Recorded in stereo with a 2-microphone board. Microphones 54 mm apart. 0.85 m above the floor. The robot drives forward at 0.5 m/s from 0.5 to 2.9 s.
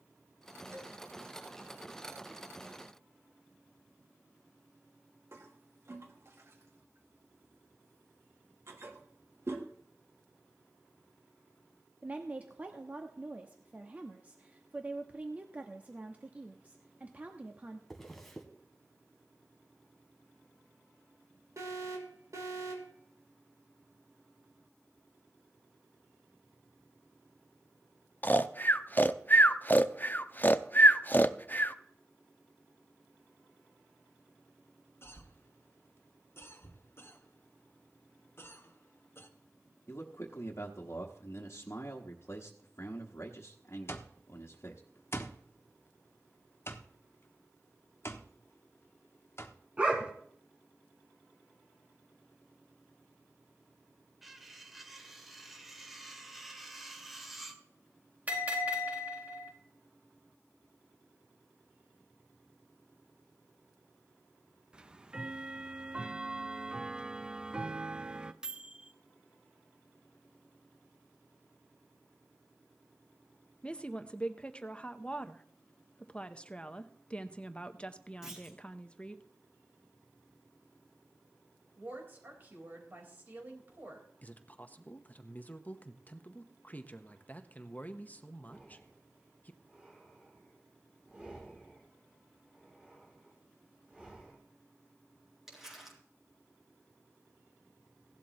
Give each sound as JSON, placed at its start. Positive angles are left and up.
{"t": 0.7, "sound": "dishes clattering", "side_deg": -85, "distance_m": 4.5}
{"t": 5.3, "sound": "a toilet flushing", "side_deg": -55, "distance_m": 1.8}
{"t": 12.0, "sound": "a woman speaking", "side_deg": -30, "distance_m": 1.0}
{"t": 17.9, "sound": "a zipper", "side_deg": 5, "distance_m": 2.0}
{"t": 21.6, "sound": "an alarm", "side_deg": -75, "distance_m": 3.5}
{"t": 28.2, "sound": "snoring", "side_deg": 35, "distance_m": 0.5}
{"t": 35.0, "sound": "a cough", "side_deg": 50, "distance_m": 1.4}
{"t": 39.9, "sound": "a man speaking", "side_deg": 55, "distance_m": 1.2}
{"t": 43.9, "sound": "an alarm clock", "side_deg": 50, "distance_m": 1.0}
{"t": 49.8, "sound": "a dog barking", "side_deg": -25, "distance_m": 2.0}
{"t": 54.2, "sound": "cutlery clinking", "side_deg": -5, "distance_m": 1.6}
{"t": 58.3, "sound": "a bell", "side_deg": -30, "distance_m": 4.5}
{"t": 64.7, "sound": "ticking", "side_deg": -15, "distance_m": 0.5}
{"t": 68.4, "sound": "a microwave", "side_deg": -15, "distance_m": 0.9}
{"t": 73.6, "sound": "a woman speaking", "side_deg": 20, "distance_m": 0.8}
{"t": 78.2, "sound": "a clunk", "side_deg": -15, "distance_m": 3.5}
{"t": 81.8, "sound": "a woman speaking", "side_deg": -40, "distance_m": 4.0}
{"t": 84.2, "sound": "a man speaking", "side_deg": 30, "distance_m": 1.0}
{"t": 88.5, "sound": "breathing", "side_deg": -20, "distance_m": 4.0}
{"t": 95.5, "sound": "crumpling", "side_deg": -10, "distance_m": 3.5}